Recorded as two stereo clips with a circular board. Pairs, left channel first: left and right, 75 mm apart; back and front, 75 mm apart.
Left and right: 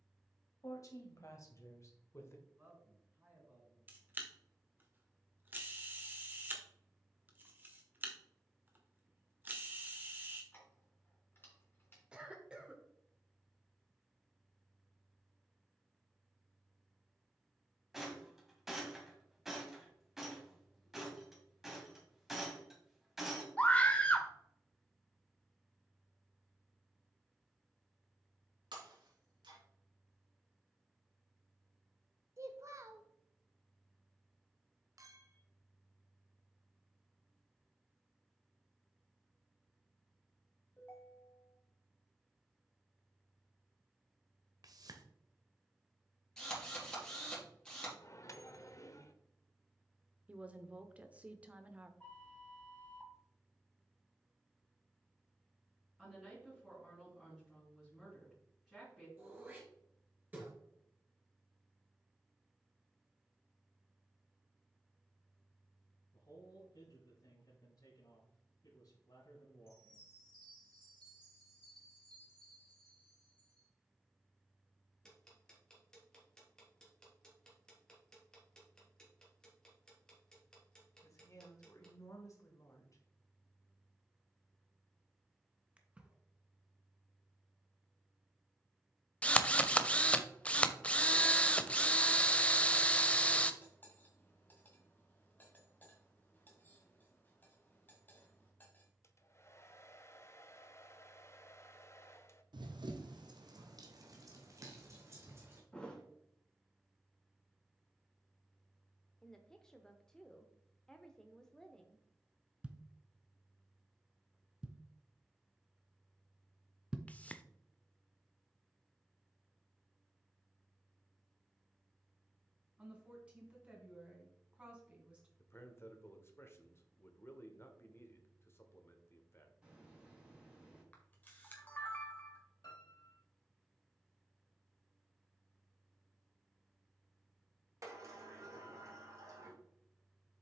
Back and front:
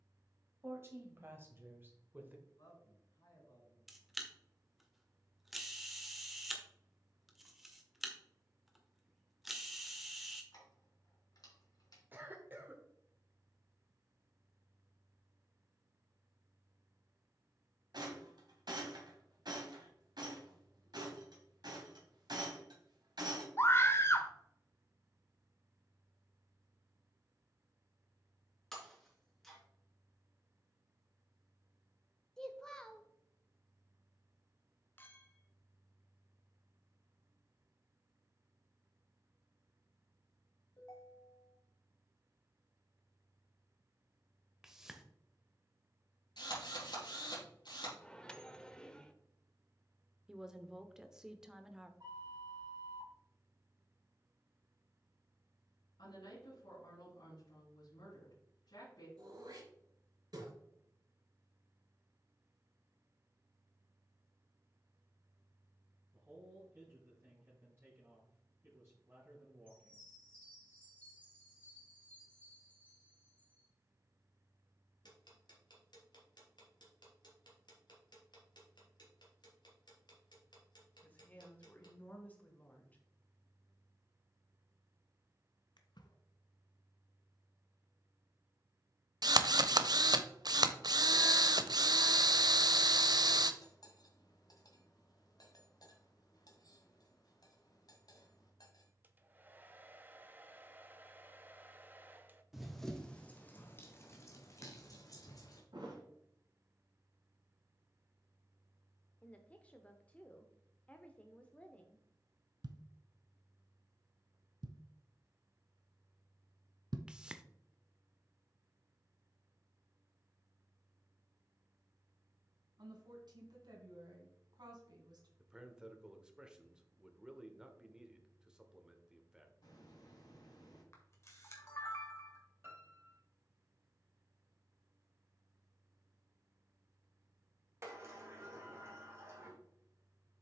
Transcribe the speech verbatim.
fourteen passengers with the club room high above them. He was invoked at seed time and harvest. On the night before Arnold Armstrong was murdered, Jack Bateman... The whole edge of the thing had been taken off. It was flatter than walking. His hands were enormously large. In the picture book, too, everything was living. On the fourteenth of February, Crosby was... The parenthetical expressions would really not be needed to supplement the effect.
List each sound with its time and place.
0.6 s a woman speaking: 50° left, 2.5 m; by 2.4 s 55° left, 1.5 m
2.5 s a man speaking: 155° right, 4 m
3.9 s a camera shutter: 85° right, 1.4 m
10.5 s keys jangling: 155° left, 3.5 m
12.1 s a cough: 30° right, 1.3 m
17.9 s a rattle: 5° right, 2 m
23.6 s a scream: 155° left, 1.1 m
28.7 s breaking glass: 95° right, 3 m
32.4 s a child speaking: 105° right, 0.8 m
35.0 s a clink: 120° right, 1.2 m
40.8 s a ringtone: 150° left, 1.7 m
44.6 s a whoosh: 85° right, 1.0 m
46.4 s a drill: 170° left, 4 m
48.0 s a microwave: 110° left, 0.7 m
50.3 s a woman speaking: 70° right, 0.8 m
52.0 s a flute: 20° left, 2.5 m
56.0 s a woman speaking: 175° right, 4 m
59.2 s throat clearing: 25° right, 3.5 m
66.1 s a man speaking: 60° left, 3 m
69.7 s a chime: 115° right, 4.5 m
75.0 s ticking: 170° left, 2.5 m
81.0 s a woman speaking: 120° left, 1.8 m
85.8 s a splash: 165° right, 1.1 m
89.2 s a drill: 15° left, 0.6 m
93.6 s cutlery clinking: 155° left, 1.6 m
99.0 s a hair dryer: 55° left, 0.6 m
102.5 s running footsteps: 85° right, 1.2 m; by 105.6 s 150° right, 2.5 m
105.7 s a thud: 10° left, 2.5 m
109.2 s a woman speaking: 160° left, 0.8 m
112.6 s a thud: 15° right, 0.8 m
117.1 s a whoosh: 60° left, 0.5 m
122.8 s a woman speaking: 15° right, 3 m
125.4 s a man speaking: 70° left, 1.3 m
129.6 s a hiss: 165° right, 3.5 m
130.9 s a camera shutter: 150° left, 1.8 m
132.6 s a piano: 60° left, 3.5 m
137.8 s a sliding door: 50° right, 2 m